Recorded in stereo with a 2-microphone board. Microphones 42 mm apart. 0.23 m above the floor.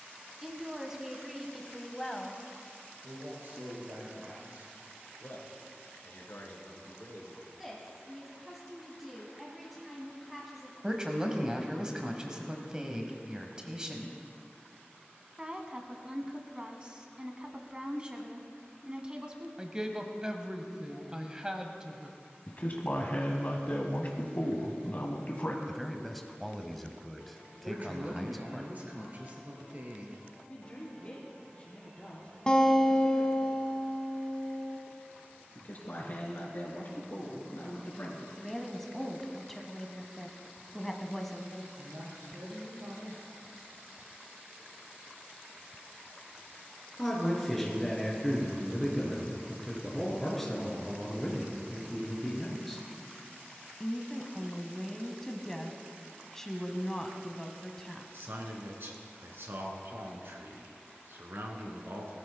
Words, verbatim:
Indoors, we agree equally well. Well, what story time you ask? Well, have you tried a cookie rose? This he is accustomed to do every time he catches a Bertram, glimpse of looking at her, was Rose. conscious of a vague irritation. Try a cup of uncooked rice, and a cup of brown sugar, and a tablespoon. I gave up everything I had to her. You kissed my hand like that once before when I went to France. The very best qualities of good take on the Heights part. Was conscious of a vague. You drink it. She never does. You kissed my hand like that once before when I went to France. Really was old, interpolated the who had the voice of a baby. I went fishing that afternoon with a gun. Took the whole arsenal along with me, including the axe. Even on the way to death, she would not give up her task. Sign in it, I saw a palm tree surrounded with all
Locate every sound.
0.4 s a woman speaking: 15° right (ahead or behind), 1.8 m; by 2.4 s 15° left (ahead or behind), 1.3 m
3.0 s a man speaking: 80° right, 5.5 m
5.2 s a man speaking: 65° left (ahead or behind), 3 m
7.6 s a woman speaking: centre (ahead or behind), 1.6 m
10.8 s a woman speaking: 20° right (ahead or behind), 1.3 m
15.4 s a woman speaking: 20° right (ahead or behind), 1.4 m
19.6 s a woman speaking: 15° right (ahead or behind), 1.1 m
22.5 s a man speaking: 40° left (ahead or behind), 1.2 m
25.7 s a man speaking: 5° left (ahead or behind), 1.0 m
27.6 s a woman speaking: 40° right (ahead or behind), 3.5 m
30.4 s a woman speaking: 30° left (ahead or behind), 3 m
32.5 s a guitar: 20° left (ahead or behind), 1.2 m
35.5 s a man speaking: 45° left (ahead or behind), 4 m
38.4 s a woman speaking: 5° left (ahead or behind), 1.2 m
41.8 s a man speaking: 80° right, 6 m
47.0 s a man speaking: 5° left (ahead or behind), 3.5 m
53.8 s a woman speaking: 10° left (ahead or behind), 1.2 m
58.1 s a man speaking: 65° right (ahead or behind), 2 m